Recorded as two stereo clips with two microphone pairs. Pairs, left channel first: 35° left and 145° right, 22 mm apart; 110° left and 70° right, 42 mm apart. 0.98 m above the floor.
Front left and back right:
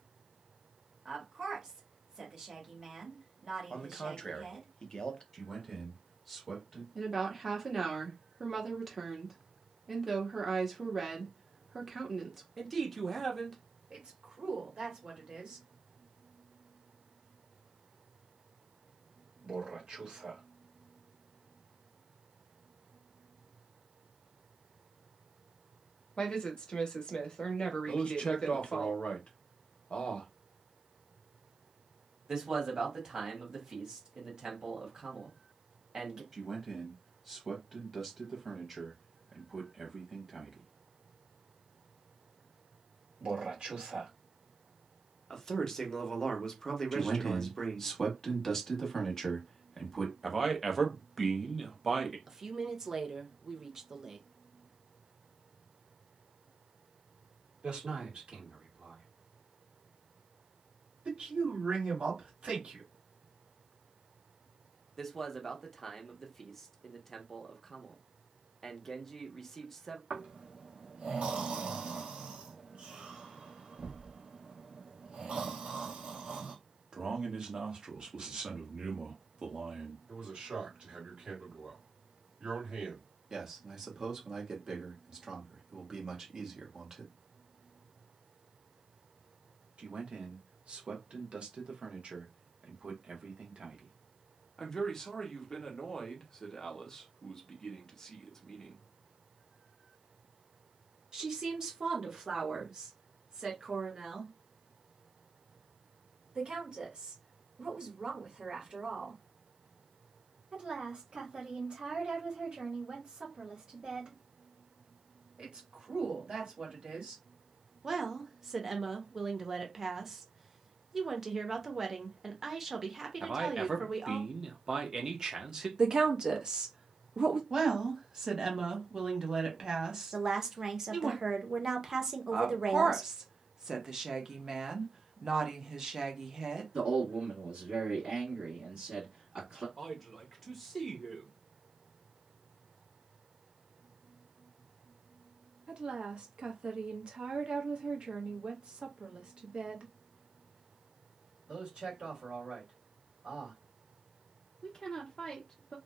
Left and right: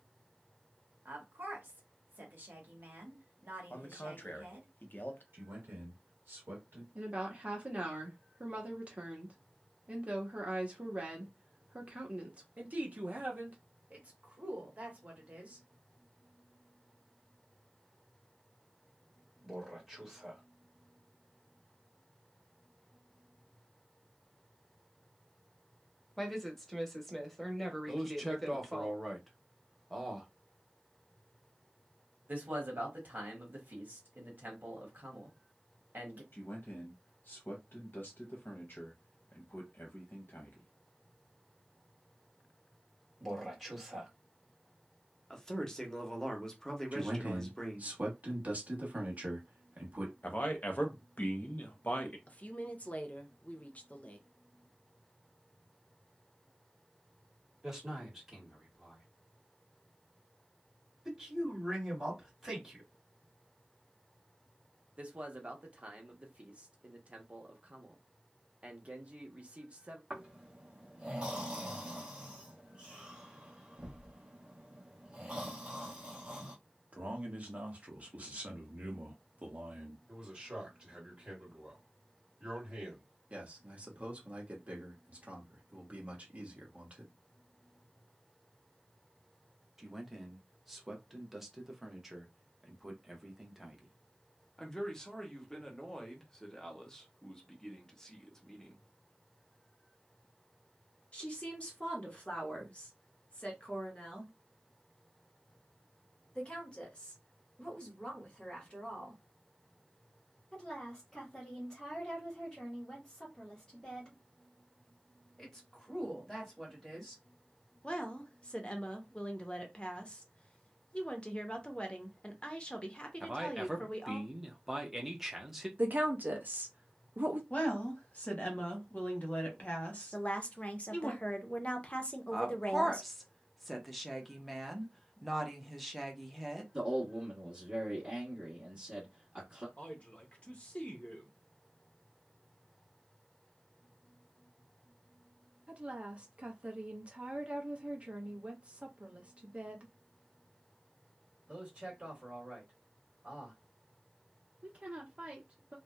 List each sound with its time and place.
1.1 s a woman speaking: 90° right, 1.1 m
3.7 s a man speaking: 70° left, 0.6 m
5.3 s a man speaking: 50° right, 1.1 m
7.0 s a woman speaking: 65° right, 0.9 m
12.6 s a man speaking: 45° right, 0.8 m
13.9 s a woman speaking: 120° right, 1.2 m
19.4 s a man speaking: 155° right, 1.3 m
26.2 s a woman speaking: 20° left, 0.8 m
27.9 s a man speaking: 20° left, 0.7 m
32.3 s a man speaking: 100° right, 1.3 m
36.3 s a man speaking: 125° left, 0.7 m
43.2 s a man speaking: 165° right, 1.2 m
45.3 s a man speaking: 40° left, 0.7 m
46.9 s a man speaking: 30° right, 1.0 m
50.2 s a man speaking: 110° left, 0.6 m
52.3 s a woman speaking: 145° left, 0.5 m
57.6 s a man speaking: 155° right, 1.6 m
61.0 s a man speaking: 145° right, 1.7 m
65.0 s a man speaking: 30° right, 0.7 m
70.1 s snoring: 140° right, 1.0 m
76.9 s a man speaking: 115° right, 0.9 m
80.1 s a man speaking: 140° right, 1.8 m
83.3 s a man speaking: 100° right, 1.0 m
89.8 s a man speaking: 160° right, 0.8 m
94.6 s a man speaking: 40° left, 0.7 m
101.1 s a woman speaking: 160° left, 1.4 m
106.3 s a woman speaking: 170° left, 1.5 m
110.5 s a woman speaking: 175° left, 1.4 m
115.4 s a woman speaking: 170° right, 1.6 m
117.8 s a woman speaking: 140° left, 0.6 m
123.2 s a man speaking: 145° right, 0.6 m
125.8 s a woman speaking: 100° right, 0.7 m
127.5 s a woman speaking: 155° left, 0.9 m
130.1 s a woman speaking: 150° left, 0.5 m
132.3 s a woman speaking: 165° right, 0.6 m
136.7 s a man speaking: 125° right, 1.5 m
139.8 s a man speaking: 110° left, 0.5 m
145.7 s a woman speaking: 125° right, 0.7 m
151.5 s a man speaking: 135° right, 1.6 m
154.6 s a woman speaking: 20° right, 0.5 m